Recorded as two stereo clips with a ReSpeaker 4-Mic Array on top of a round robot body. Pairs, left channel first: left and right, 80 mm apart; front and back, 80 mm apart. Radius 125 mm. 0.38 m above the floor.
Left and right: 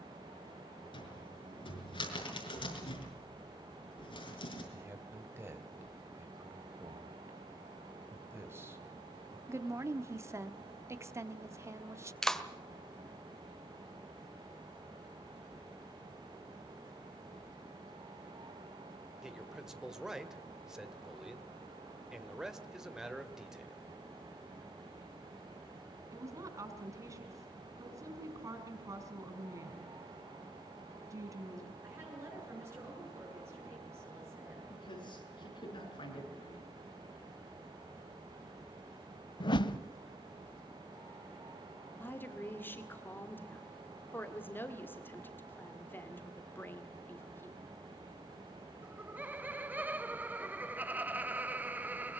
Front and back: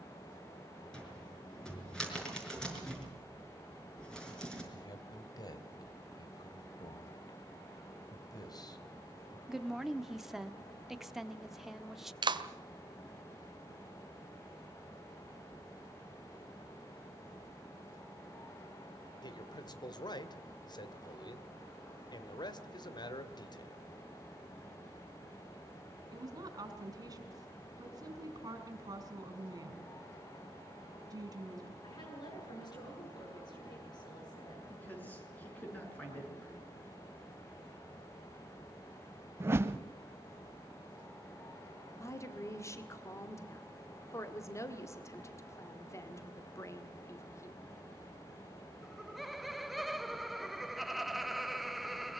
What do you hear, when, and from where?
0.9 s a cupboard door: 80° left, 5.5 m
4.7 s a man speaking: 30° right, 2.5 m
9.5 s a woman speaking: 95° right, 1.4 m
12.2 s a clap: 175° left, 1.6 m
19.2 s a man speaking: 5° right, 2.0 m
26.1 s a woman speaking: 140° right, 5.5 m
31.8 s a woman speaking: 30° right, 9.5 m
34.7 s a man speaking: 70° left, 7 m
39.4 s a whoosh: 120° left, 0.8 m
42.0 s a woman speaking: 35° left, 1.9 m
48.8 s laughter: 90° right, 1.1 m